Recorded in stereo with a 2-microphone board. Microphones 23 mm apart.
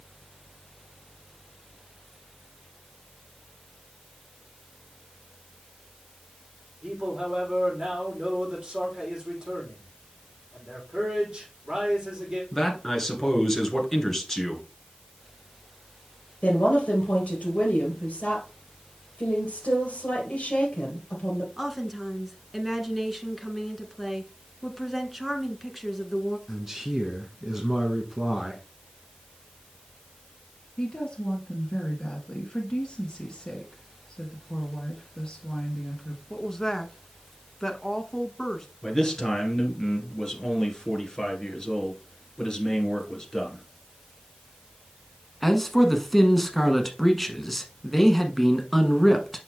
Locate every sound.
6.8 s a man speaking: 25° right (ahead or behind), 4.5 m
12.5 s a man speaking: 15° left (ahead or behind), 1.9 m
16.4 s a woman speaking: 65° left (ahead or behind), 3 m
21.6 s a woman speaking: centre (ahead or behind), 1.3 m
26.5 s a man speaking: 5° right (ahead or behind), 1.1 m
30.8 s a woman speaking: 35° left (ahead or behind), 1.7 m
36.3 s a woman speaking: 20° left (ahead or behind), 1.1 m
38.8 s a man speaking: 25° left (ahead or behind), 2.5 m
45.4 s a man speaking: 5° left (ahead or behind), 1.1 m